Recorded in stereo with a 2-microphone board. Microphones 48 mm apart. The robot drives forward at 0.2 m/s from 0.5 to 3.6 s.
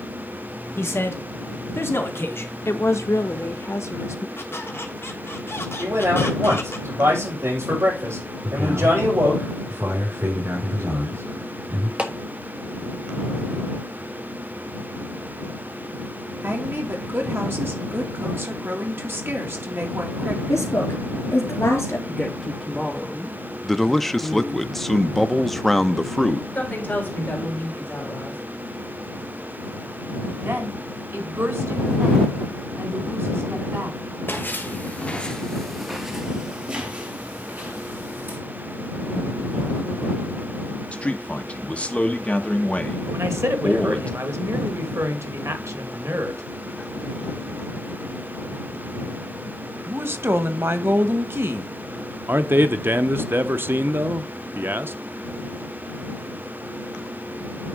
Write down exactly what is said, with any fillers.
He said, "There's no occasion." It was really hazardous. He went out at once to buy some things for breakfast, and when Johnny awoke, the fire faded out of his eyes. Angry but good houses and good cooks are growing too scarce to make one pregnant. This book is the last of Get to tomorrow. The delicious liquid soon bubbles round the fruit. Something tells me that we'll need these out alive. Then it burst into flame, and the gooses stepped back. Street fighting was slowly gathering way. When I said it would hurt him, I was merely referring to the action of the nerd. Who has stolen my golden key? Aren't they the damnedest ever seen, though? He asked.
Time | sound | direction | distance
0.8 | a man speaking | 65° left (ahead or behind) | 1.5 m
2.6 | a woman speaking | 85° left | 0.9 m
4.4 | a squeak | 60° left (ahead or behind) | 1.5 m
5.8 | a man speaking | 75° right (ahead or behind) | 5.5 m
8.4 | a man speaking | 65° right (ahead or behind) | 4.5 m
12.0 | a clap | 25° right (ahead or behind) | 1.4 m
16.4 | a woman speaking | 55° right (ahead or behind) | 2 m
20.5 | a woman speaking | 80° left | 2.5 m
22.1 | a woman speaking | 5° right (ahead or behind) | 1.8 m
23.6 | a man speaking | 5° left (ahead or behind) | 0.6 m
26.6 | a woman speaking | 30° left (ahead or behind) | 3 m
30.4 | a woman speaking | 60° right (ahead or behind) | 4.5 m
34.3 | footsteps | 50° left (ahead or behind) | 1.6 m
40.9 | a man speaking | 30° left (ahead or behind) | 1.3 m
43.1 | a man speaking | 75° right (ahead or behind) | 1.4 m
49.9 | a woman speaking | 60° right (ahead or behind) | 0.9 m
52.3 | a man speaking | 50° right (ahead or behind) | 0.6 m